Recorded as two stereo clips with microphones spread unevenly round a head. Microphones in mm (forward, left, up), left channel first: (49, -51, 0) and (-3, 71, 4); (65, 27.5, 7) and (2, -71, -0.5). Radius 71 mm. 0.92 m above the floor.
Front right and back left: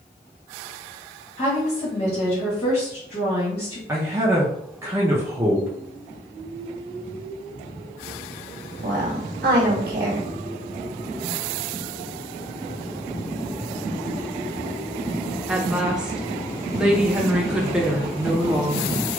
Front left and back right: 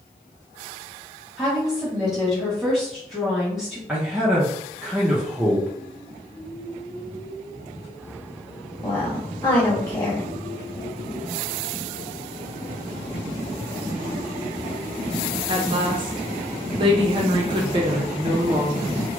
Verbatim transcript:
Having submitted her first drawings to... I had a kind of hope. Well, I don't care. At last, Lady Henry could bear no longer.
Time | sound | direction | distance
1.4 | a woman speaking | 40° right | 1.3 m
3.9 | a man speaking | 170° left | 0.5 m
8.8 | a woman speaking | 130° left | 1.4 m
15.5 | a woman speaking | 160° right | 0.5 m